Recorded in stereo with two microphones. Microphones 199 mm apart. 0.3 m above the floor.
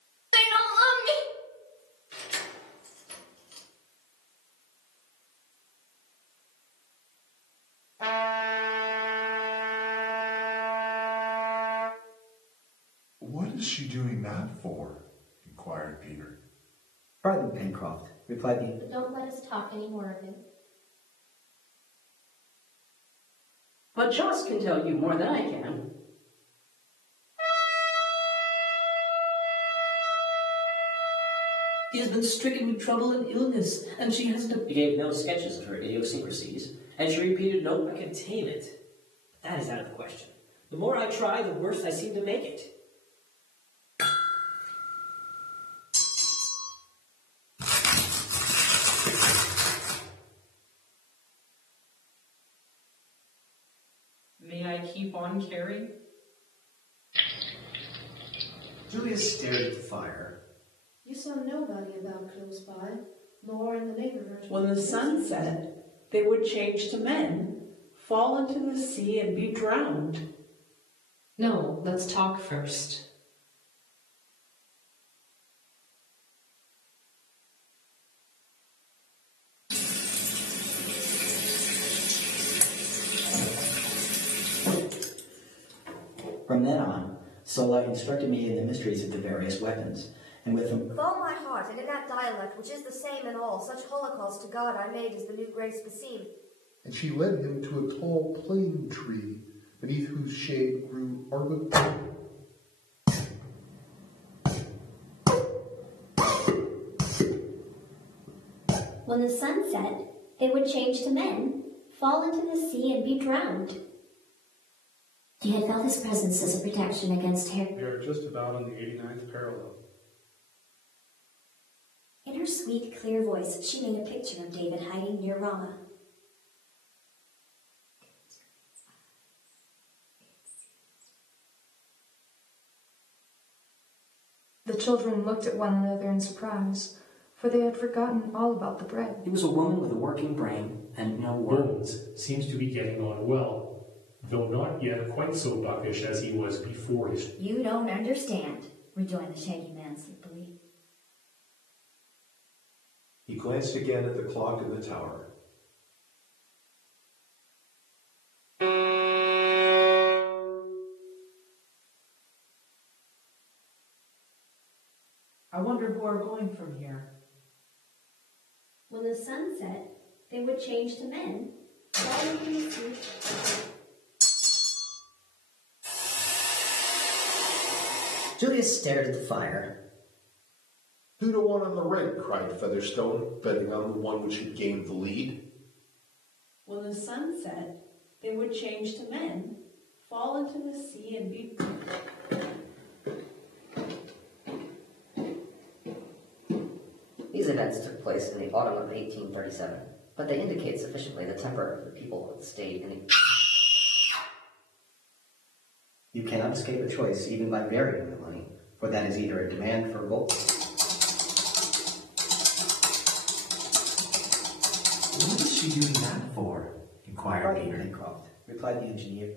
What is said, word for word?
They don't love me. What is she doing that for? Inquired Peter. Pardon, Pencroft, replied Peter. But don't let us talk any more of it. But Joss can tell you more than I can. She has been stricken with trouble and illness, and she has no... He gave no sketches of her idiosyncrasies, and she repeated no... I can tame it. But that is out of the question. The more I try, the worse I seem to make it. May I keep on caring? Julius stared at the fire. You saw nobody about close by, nor in the neighborhood. When the sun set, they would change to men, fall into the sea and be drowned. No, let's talk first. From then on, Sola instructed me in the mysteries of the various weapons, and with them... With all my heart, and in that dialect, which is the same in all, such holocaust to God I made as the new grace beseemed. And she led him to a tall plane tree, beneath whose shade grew arbor... When the sun set, they would change to men, fall into the sea and be drowned. He had felt his presence as a protection against her. We are just about on the eighty-ninth parallel. In her sweet, clear voice, she made a picture of David hiding near Rama. The children looked at one another in surprise, for they had forgotten all about the bread. He was a woman with a working brain and no words. Seems to be getting on well, though not yet quite so buckish as he was before his... You don't understand, rejoined the Shaggy Man sleepily. He glanced again at the clock in the tower. I wonder who are going from here. When the sun set, they would change to men, fall into the sea. Julius stared at the fire. Two to one on the right, cried Featherstone, betting on the one which had gained the lead. When the sun set, they would change to men, fall into the sea and be... These events took place in the autumn of eighteen thirty-seven, but they indicate sufficiently the temper of the people of the state in the... You cannot escape a choice even by varying the money, for that is either a demand for gold... What is she doing that for? Inquired Peter. Pencroft, replied the engineer.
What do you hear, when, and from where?
0.3 s crying: 25° right (ahead or behind), 1.0 m
2.1 s keys jangling: 25° right (ahead or behind), 2.5 m
8.0 s a trumpet: 15° right (ahead or behind), 0.8 m
13.2 s a man speaking: 5° right (ahead or behind), 1.0 m
17.2 s a man speaking: 10° left (ahead or behind), 1.0 m
18.8 s a woman speaking: 20° right (ahead or behind), 1.8 m
24.0 s a woman speaking: 5° right (ahead or behind), 1.9 m
27.4 s a trumpet: 25° left (ahead or behind), 2 m
31.9 s a man speaking: 45° left (ahead or behind), 1.4 m
34.7 s a man speaking: 15° right (ahead or behind), 1.4 m
37.9 s a man speaking: 30° right (ahead or behind), 2.5 m
44.0 s a chime: 55° left (ahead or behind), 1.1 m
45.9 s a bell: 30° left (ahead or behind), 2.5 m
47.6 s a crack: 15° left (ahead or behind), 0.9 m
54.4 s a woman speaking: centre (ahead or behind), 2.5 m
57.1 s keys jangling: 15° right (ahead or behind), 0.6 m
58.9 s a man speaking: 20° right (ahead or behind), 2.5 m
61.0 s a woman speaking: 30° left (ahead or behind), 1.4 m
64.5 s a woman speaking: 25° right (ahead or behind), 1.2 m
71.4 s a woman speaking: 40° right (ahead or behind), 1.6 m
79.7 s frying: 15° right (ahead or behind), 1.6 m
84.9 s writing: 40° left (ahead or behind), 1.2 m
86.5 s a man speaking: 25° left (ahead or behind), 1.9 m
90.9 s a woman speaking: 15° left (ahead or behind), 0.9 m
96.8 s a man speaking: 20° left (ahead or behind), 0.9 m
101.7 s a door slam: 15° left (ahead or behind), 0.7 m
103.1 s a pop: 20° right (ahead or behind), 0.8 m
109.1 s a woman speaking: 25° right (ahead or behind), 1.1 m
115.4 s a woman speaking: 15° left (ahead or behind), 2.5 m
117.7 s a man speaking: 25° right (ahead or behind), 1.2 m
122.3 s a woman speaking: 25° right (ahead or behind), 1.8 m
128.0 s whispering: 15° right (ahead or behind), 2 m
134.7 s a woman speaking: 5° left (ahead or behind), 0.9 m
139.2 s a man speaking: 10° right (ahead or behind), 2 m
141.5 s a man speaking: 45° left (ahead or behind), 1.3 m
147.4 s a woman speaking: 5° right (ahead or behind), 1.4 m
153.3 s a man speaking: 25° left (ahead or behind), 1.0 m
158.6 s a violin: 35° right (ahead or behind), 0.5 m
165.5 s a woman speaking: 10° right (ahead or behind), 1.7 m
168.9 s a woman speaking: 40° left (ahead or behind), 1.8 m
171.9 s a cupboard door: 10° left (ahead or behind), 1.9 m
174.2 s a bell: 20° right (ahead or behind), 1.3 m
175.8 s a hiss: 10° left (ahead or behind), 1.9 m
178.4 s a man speaking: 20° right (ahead or behind), 0.9 m
181.2 s a man speaking: 30° left (ahead or behind), 1.0 m
186.7 s a woman speaking: 30° left (ahead or behind), 1.5 m
191.6 s footsteps: 70° right (ahead or behind), 0.9 m; by 197.2 s 30° right (ahead or behind), 3 m
197.3 s a man speaking: 25° right (ahead or behind), 1.2 m
203.1 s a scream: 35° right (ahead or behind), 1.7 m
206.1 s a man speaking: 15° left (ahead or behind), 1.7 m
210.3 s typing on a keyboard: 30° left (ahead or behind), 1.0 m
215.1 s a man speaking: 10° right (ahead or behind), 2 m
217.4 s a man speaking: 15° right (ahead or behind), 1.3 m